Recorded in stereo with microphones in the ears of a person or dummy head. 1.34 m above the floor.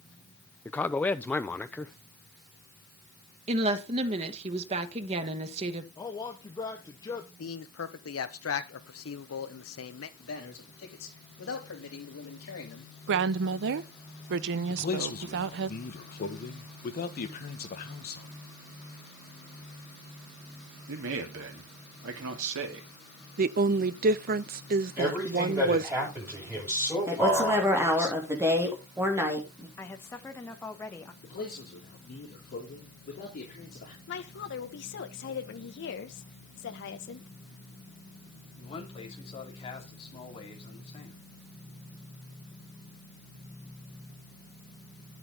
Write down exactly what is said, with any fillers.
Chicago Ed's my moniker. In less than a minute, he was back again in a state of... I'll walk you back to just... Beings perfectly abstract are perceivable in the same banners as the tickets, without permitting the women carrying them. Grandmother, Virginia spoke was without her... food or clothing, without the appearance of a house on it. It may have been. I cannot say. The only difference is that everything one that was... had happened to him so far... At whatsoever hour of the day or night... I have suffered enough already. The place was without meat or clothing, without the appearance of a... My father will be so excited when he hears, said Hyacinth. In one place we saw the cast of small waves on the sand.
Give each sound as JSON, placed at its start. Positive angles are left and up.
{"t": 0.7, "sound": "a man speaking", "side_deg": 10, "distance_m": 0.7}
{"t": 3.5, "sound": "a woman speaking", "side_deg": -35, "distance_m": 1.3}
{"t": 6.0, "sound": "a man speaking", "side_deg": 25, "distance_m": 1.1}
{"t": 7.4, "sound": "a man speaking", "side_deg": 75, "distance_m": 1.2}
{"t": 10.2, "sound": "a man speaking", "side_deg": 80, "distance_m": 3.5}
{"t": 13.1, "sound": "a woman speaking", "side_deg": -55, "distance_m": 0.6}
{"t": 14.7, "sound": "a man speaking", "side_deg": 50, "distance_m": 1.5}
{"t": 20.9, "sound": "a man speaking", "side_deg": -80, "distance_m": 2.0}
{"t": 23.4, "sound": "a woman speaking", "side_deg": -40, "distance_m": 0.5}
{"t": 25.0, "sound": "a man speaking", "side_deg": -10, "distance_m": 7.5}
{"t": 27.1, "sound": "a woman speaking", "side_deg": -10, "distance_m": 3.0}
{"t": 29.8, "sound": "a woman speaking", "side_deg": 10, "distance_m": 1.3}
{"t": 31.2, "sound": "a man speaking", "side_deg": 50, "distance_m": 3.5}
{"t": 34.1, "sound": "a woman speaking", "side_deg": 60, "distance_m": 1.3}
{"t": 38.6, "sound": "a man speaking", "side_deg": 30, "distance_m": 3.0}